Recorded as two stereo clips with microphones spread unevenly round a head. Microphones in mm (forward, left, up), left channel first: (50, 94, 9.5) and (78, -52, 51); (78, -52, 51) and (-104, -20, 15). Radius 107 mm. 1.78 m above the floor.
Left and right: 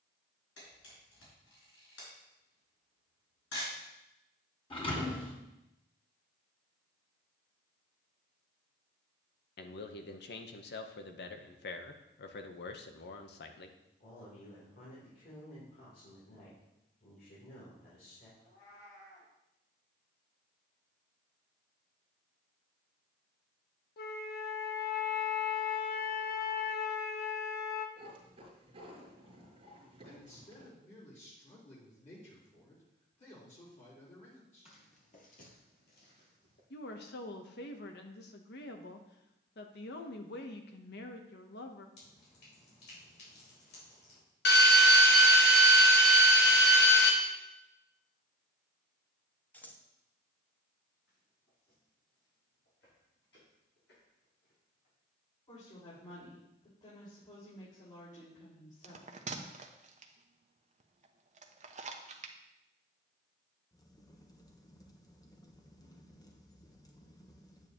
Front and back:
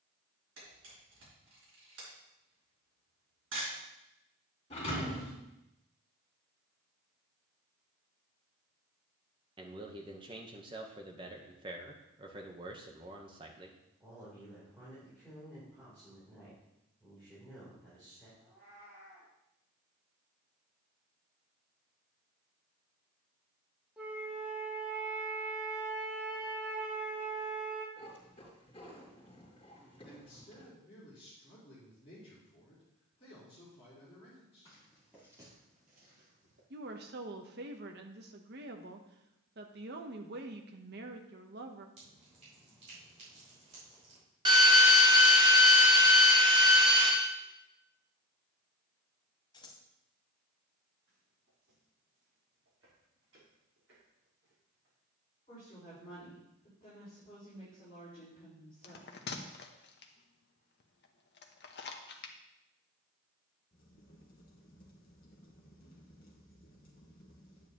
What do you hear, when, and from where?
0.6 s a camera shutter: 130° left, 4.5 m
4.7 s a thud: 40° left, 3 m
9.6 s a man speaking: 100° left, 0.9 m
14.0 s a man speaking: 85° left, 3.5 m
18.4 s a cat meowing: 85° left, 3.5 m
24.0 s a flute: 80° left, 0.8 m
28.0 s a cat meowing: 55° right, 2.5 m
30.0 s a man speaking: 55° left, 4 m
34.6 s footsteps: 50° left, 2.5 m; by 36.6 s 140° left, 3 m
36.7 s a woman speaking: 125° left, 0.9 m
42.0 s dripping: 105° left, 4.5 m
44.5 s a drill: 100° left, 1.3 m
49.5 s scissors: 5° left, 0.9 m
51.1 s footsteps: 145° left, 5.5 m; by 55.0 s 125° left, 7 m
55.5 s a woman speaking: 60° left, 5 m
58.8 s a bell: 40° right, 0.9 m
63.7 s a crack: 30° left, 1.2 m